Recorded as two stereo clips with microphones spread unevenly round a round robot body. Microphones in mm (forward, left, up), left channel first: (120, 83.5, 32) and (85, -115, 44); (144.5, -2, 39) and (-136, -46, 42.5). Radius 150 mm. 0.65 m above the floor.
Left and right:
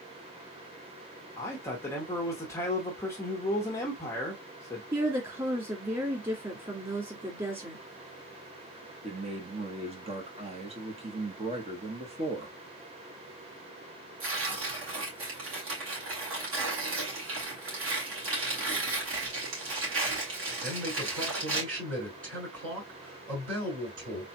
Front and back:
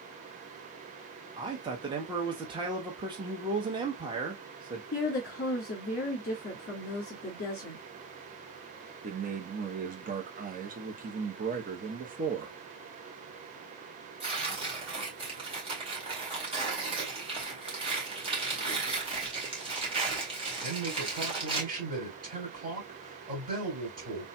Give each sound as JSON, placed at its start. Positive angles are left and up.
{"t": 1.4, "sound": "a man speaking", "azimuth_deg": 135, "distance_m": 1.0}
{"t": 4.9, "sound": "a woman speaking", "azimuth_deg": -35, "distance_m": 1.7}
{"t": 9.0, "sound": "a man speaking", "azimuth_deg": -140, "distance_m": 0.9}
{"t": 14.2, "sound": "tearing paper", "azimuth_deg": -100, "distance_m": 2.5}
{"t": 20.6, "sound": "a man speaking", "azimuth_deg": -105, "distance_m": 3.5}